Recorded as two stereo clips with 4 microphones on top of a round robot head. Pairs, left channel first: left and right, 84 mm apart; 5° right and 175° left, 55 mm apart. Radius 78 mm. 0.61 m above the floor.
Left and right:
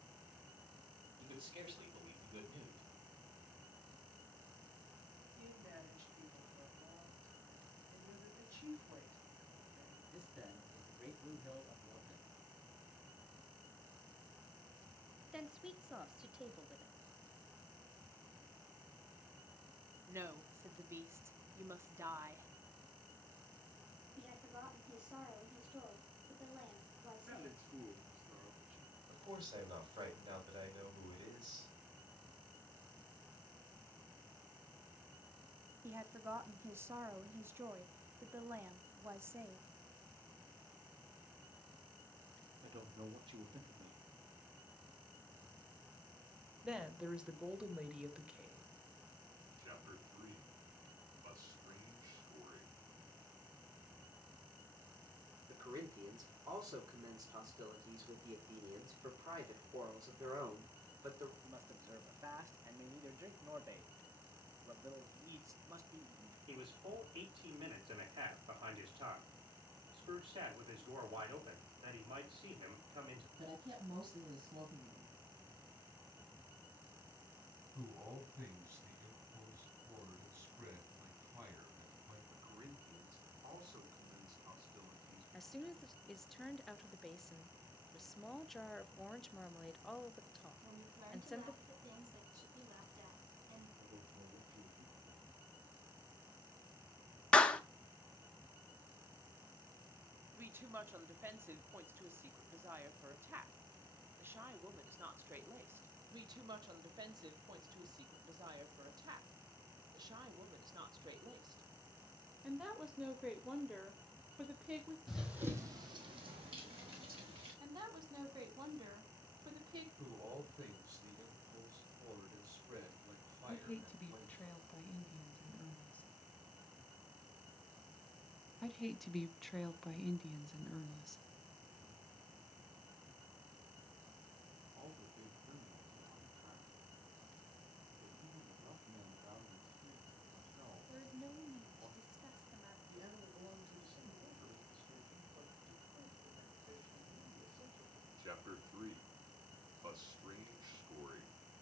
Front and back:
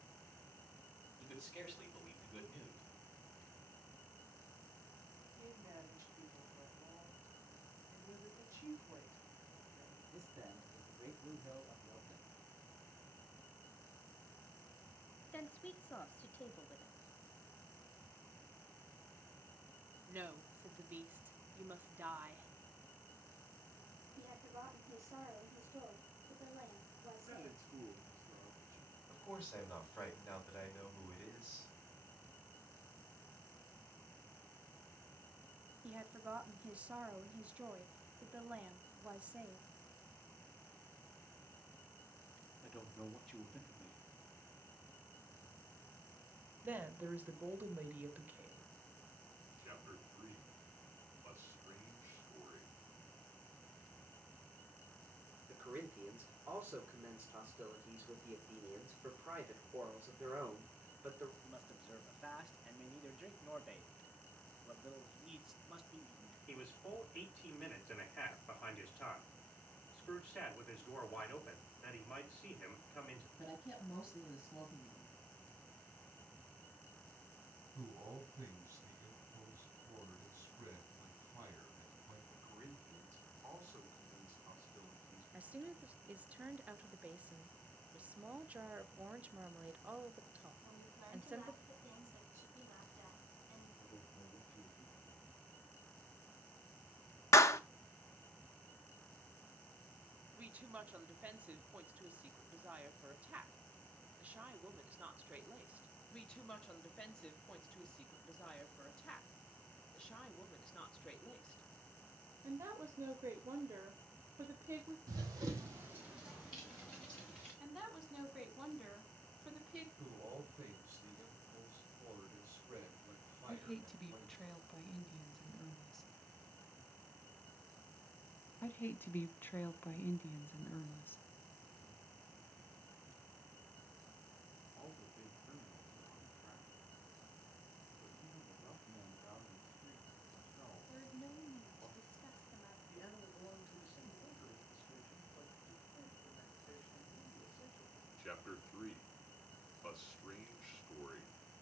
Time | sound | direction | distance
1.2 | a man speaking | 75° right | 2.5 m
5.4 | a woman speaking | 145° right | 5.5 m
10.1 | a man speaking | 160° right | 4.5 m
15.3 | a woman speaking | 20° right | 0.8 m
20.1 | a woman speaking | 140° right | 0.8 m
24.2 | a woman speaking | 160° right | 4.5 m
27.2 | a man speaking | 160° right | 5 m
29.1 | a man speaking | 65° right | 4 m
35.8 | a woman speaking | 135° right | 0.8 m
42.6 | a man speaking | 85° right | 1.8 m
46.6 | a woman speaking | 160° right | 1.2 m
49.6 | a man speaking | 130° right | 5 m
55.5 | a man speaking | 120° right | 2.5 m
61.4 | a man speaking | 105° right | 1.3 m
66.5 | a man speaking | 85° right | 3.5 m
73.4 | a woman speaking | 60° right | 4 m
77.8 | a man speaking | 145° right | 6 m
82.3 | a man speaking | 120° right | 6 m
85.3 | a woman speaking | 175° left | 0.6 m
90.6 | a woman speaking | 120° right | 5 m
93.8 | a man speaking | 50° right | 1.6 m
97.3 | a clap | 15° left | 0.6 m
100.4 | a woman speaking | 135° right | 0.9 m
106.1 | a woman speaking | 75° right | 1.2 m
112.4 | a woman speaking | 170° right | 1.0 m
115.1 | running footsteps | 175° right | 1.2 m
117.6 | a woman speaking | 95° right | 2 m
120.0 | a man speaking | 130° right | 4 m
123.5 | a woman speaking | 75° left | 1.0 m
128.6 | a woman speaking | 5° left | 0.7 m
134.8 | a man speaking | 105° right | 2 m
140.9 | a woman speaking | 25° right | 1.2 m
142.9 | a man speaking | 55° right | 2 m
148.2 | a man speaking | 80° right | 2 m